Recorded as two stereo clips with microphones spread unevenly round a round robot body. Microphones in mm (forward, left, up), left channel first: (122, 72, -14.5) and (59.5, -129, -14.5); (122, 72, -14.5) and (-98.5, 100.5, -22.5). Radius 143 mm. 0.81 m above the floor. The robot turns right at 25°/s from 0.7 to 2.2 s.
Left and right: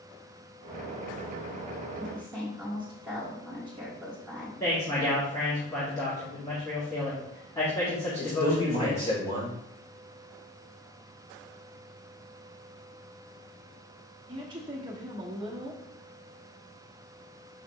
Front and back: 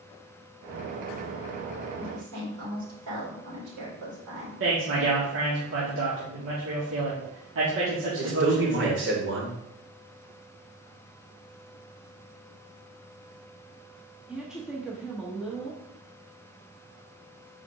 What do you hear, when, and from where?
2.0 s a woman speaking: 160° left, 3.5 m; by 4.5 s 165° left, 3.5 m
4.6 s a man speaking: 150° left, 1.7 m
8.2 s a man speaking: 140° left, 2 m
14.3 s a woman speaking: 110° right, 1.0 m